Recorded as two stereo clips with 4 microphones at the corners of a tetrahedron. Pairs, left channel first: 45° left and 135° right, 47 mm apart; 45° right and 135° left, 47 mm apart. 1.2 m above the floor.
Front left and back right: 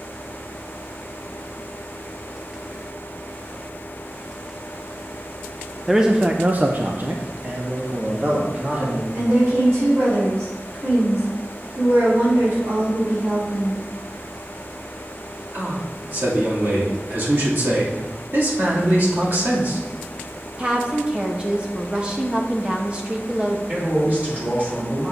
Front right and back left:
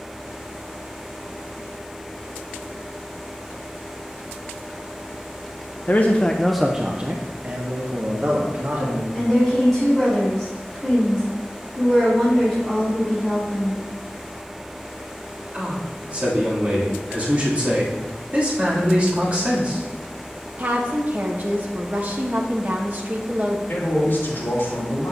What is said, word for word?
There is in fact no such object, and therefore Vella cannot have been. And there came two brothers, twins, who were a wonder to all who beheld them. Ah, said the young lady, as who should say, this man at least talks sense. Cabs and carriages were rushing up and down the street below. And always to draw from the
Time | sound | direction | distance
5.9 | a man speaking | 55° right | 0.6 m
9.1 | a woman speaking | 125° right | 3.5 m
15.5 | a man speaking | 165° right | 2.5 m
20.6 | a woman speaking | 165° left | 0.8 m
23.7 | a man speaking | 85° right | 3.5 m